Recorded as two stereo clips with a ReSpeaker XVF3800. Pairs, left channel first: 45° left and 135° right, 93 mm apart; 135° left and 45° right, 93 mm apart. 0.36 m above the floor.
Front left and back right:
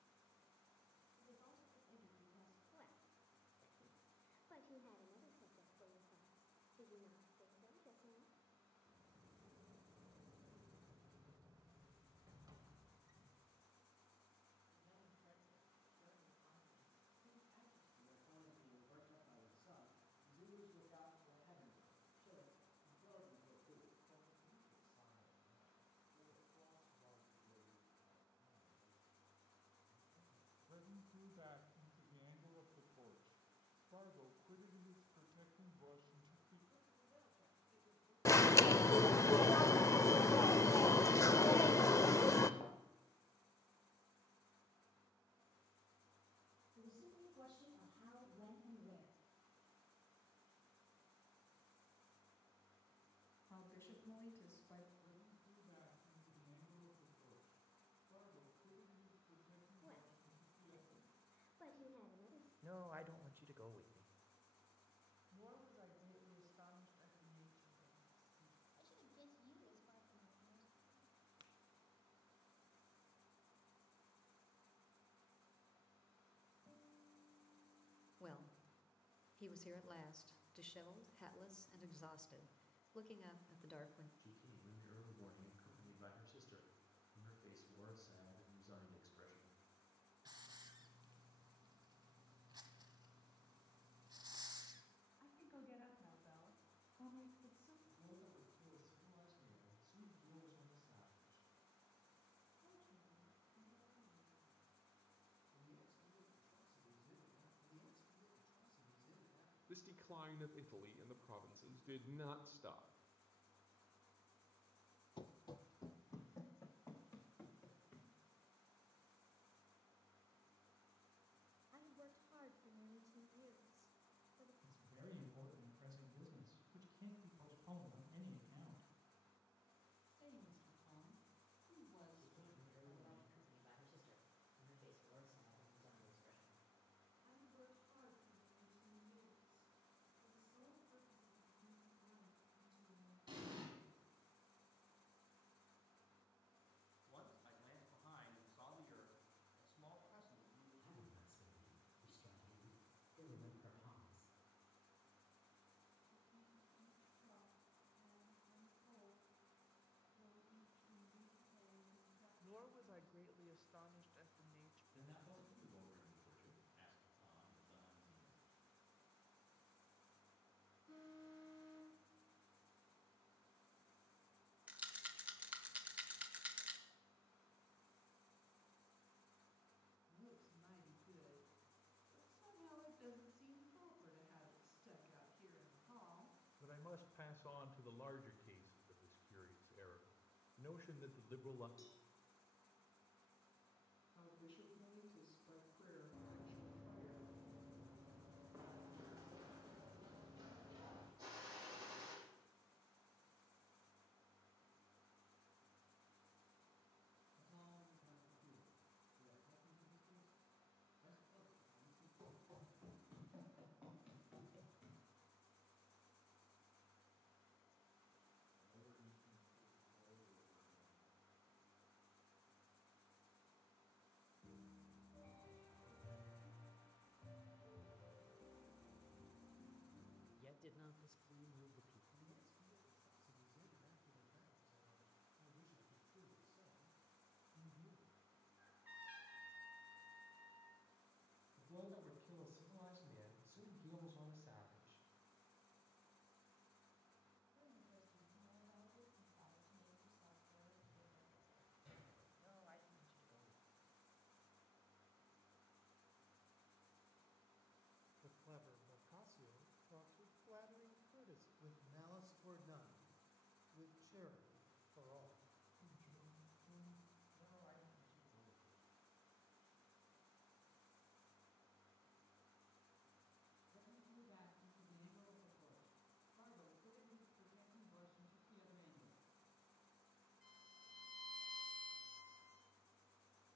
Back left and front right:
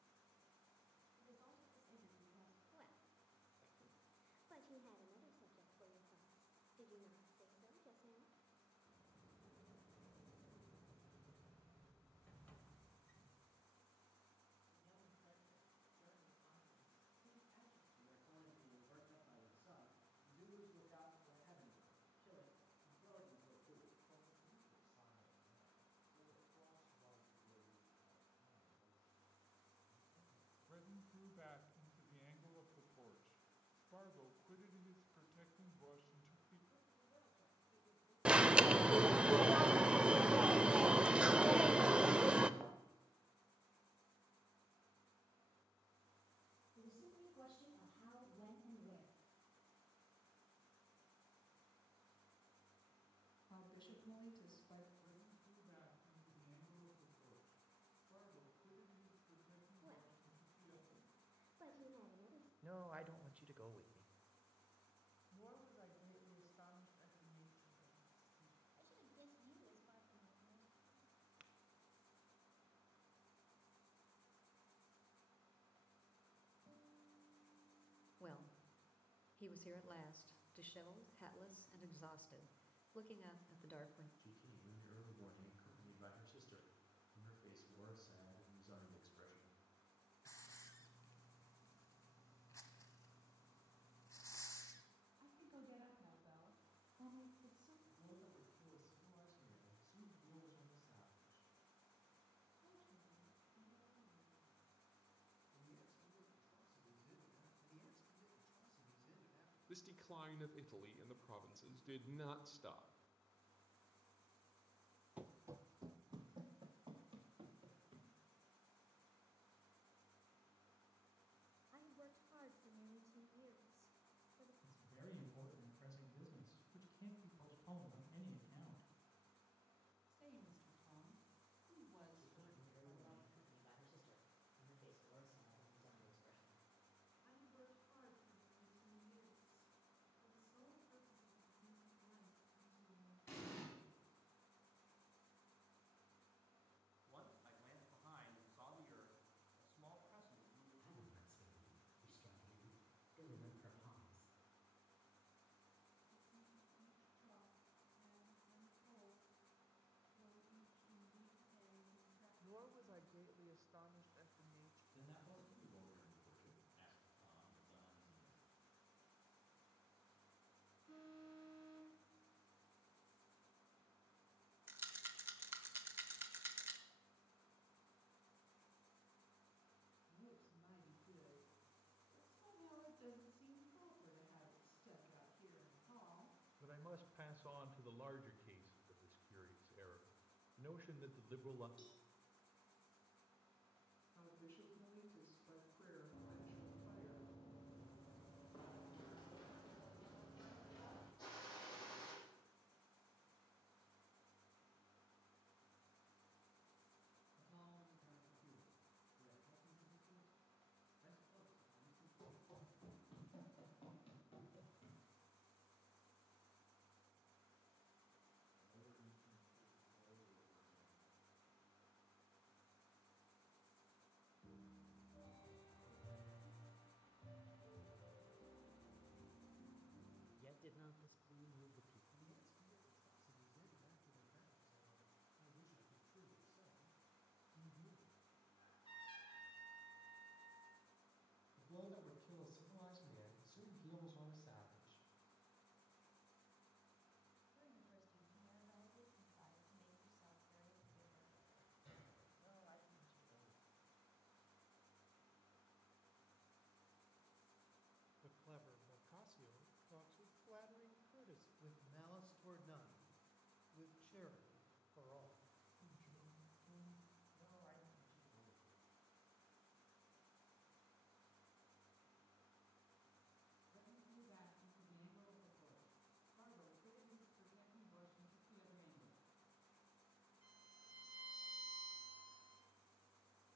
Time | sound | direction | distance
1.2 | a woman speaking | 15° left | 3.5 m
2.7 | a woman speaking | 25° left | 1.3 m
8.9 | a sliding door | 160° right | 1.2 m
14.7 | a woman speaking | 160° left | 8.5 m
18.0 | a man speaking | 65° left | 4.5 m
24.1 | a man speaking | 75° left | 3.5 m
30.7 | a man speaking | 135° right | 1.4 m
36.7 | a woman speaking | 145° left | 8 m
38.2 | an alarm | 25° left | 0.6 m
42.6 | a thud | 45° left | 1.4 m
46.8 | a woman speaking | 175° left | 7 m
53.5 | a woman speaking | 105° left | 2.5 m
55.0 | a man speaking | 70° left | 3.5 m
59.8 | a woman speaking | 25° right | 1.3 m
62.6 | a man speaking | 105° right | 0.9 m
65.3 | a woman speaking | 175° right | 1.6 m
68.8 | a woman speaking | 15° left | 1.6 m
71.4 | tapping | 120° right | 0.9 m
76.7 | a guitar | 65° right | 2.0 m
78.2 | a woman speaking | 110° left | 0.9 m
84.2 | a man speaking | 95° left | 3.5 m
90.2 | a hiss | 170° right | 1.1 m
95.2 | a woman speaking | 20° right | 2 m
97.8 | a man speaking | 170° right | 3 m
102.6 | a woman speaking | 115° left | 4.5 m
105.5 | a man speaking | 50° left | 5.5 m
107.6 | a man speaking | 55° left | 2.5 m
109.7 | a man speaking | 135° right | 0.8 m
115.2 | running footsteps | 30° left | 0.6 m
121.7 | a woman speaking | 95° right | 1.3 m
124.6 | a man speaking | straight behind | 2.5 m
130.1 | a woman speaking | 35° left | 2 m
132.2 | a man speaking | 160° left | 9 m
137.2 | a woman speaking | 160° right | 3.5 m
143.3 | an explosion | 165° right | 3.5 m
147.1 | a man speaking | 25° left | 3 m
150.8 | a woman speaking | 55° left | 7.5 m
156.1 | a woman speaking | 75° left | 5 m
162.4 | a woman speaking | 55° right | 1.0 m
164.9 | a man speaking | 150° left | 6.5 m
170.9 | an alarm | 95° left | 5.5 m
174.7 | a rattle | 80° right | 0.9 m
180.1 | a woman speaking | 140° left | 3.5 m
186.6 | a man speaking | 5° left | 1.0 m
191.8 | a cowbell | 100° left | 2 m
194.2 | a woman speaking | 70° left | 4.5 m
196.1 | running footsteps | 115° left | 1.5 m
201.2 | a gunshot | 175° left | 8 m
207.4 | a man speaking | 160° right | 5.5 m
212.2 | running footsteps | 170° left | 5.5 m
218.5 | a man speaking | 140° left | 4.5 m
224.4 | a piano | 110° left | 3 m
230.4 | a man speaking | 110° left | 0.8 m
232.1 | a man speaking | 175° left | 1.7 m
238.6 | a trumpet | 155° left | 3 m
241.6 | a man speaking | 165° left | 3 m
247.6 | a woman speaking | 135° right | 2.5 m
250.8 | a cupboard door | 145° left | 9.5 m
252.4 | a man speaking | 140° left | 1.6 m
258.2 | a man speaking | 120° right | 1.1 m
261.6 | a man speaking | 155° right | 1.7 m
265.8 | a man speaking | 50° left | 6.5 m
267.4 | a man speaking | 75° left | 3 m
273.7 | a man speaking | 85° left | 3.5 m
280.4 | a violin | 140° left | 8.5 m